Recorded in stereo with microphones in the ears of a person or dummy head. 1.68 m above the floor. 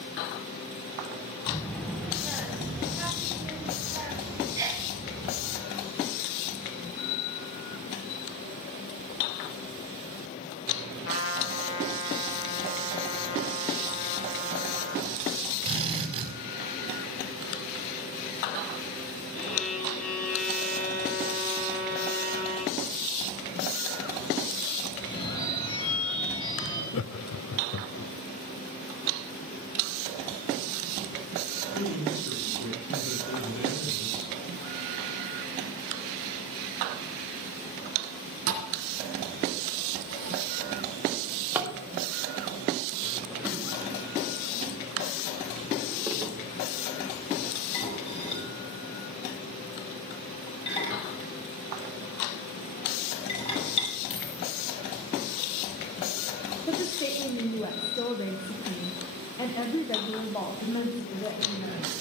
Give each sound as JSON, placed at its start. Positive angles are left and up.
{"t": 1.5, "sound": "a child speaking", "side_deg": 15, "distance_m": 0.7}
{"t": 4.6, "sound": "a sneeze", "side_deg": -20, "distance_m": 3.0}
{"t": 11.1, "sound": "a trumpet", "side_deg": 65, "distance_m": 2.0}
{"t": 15.7, "sound": "a drill", "side_deg": -35, "distance_m": 4.0}
{"t": 19.3, "sound": "a violin", "side_deg": 80, "distance_m": 8.0}
{"t": 24.9, "sound": "a phone ringing", "side_deg": 20, "distance_m": 5.5}
{"t": 26.9, "sound": "laughter", "side_deg": 65, "distance_m": 0.6}
{"t": 31.7, "sound": "a man speaking", "side_deg": 75, "distance_m": 6.0}
{"t": 38.5, "sound": "a thud", "side_deg": -55, "distance_m": 3.5}
{"t": 41.1, "sound": "a drawer", "side_deg": -15, "distance_m": 1.8}
{"t": 47.7, "sound": "dishes clattering", "side_deg": 25, "distance_m": 6.0}
{"t": 54.1, "sound": "a dropped coin", "side_deg": 30, "distance_m": 7.0}
{"t": 56.7, "sound": "a woman speaking", "side_deg": 20, "distance_m": 1.1}
{"t": 60.6, "sound": "a woman speaking", "side_deg": 55, "distance_m": 3.0}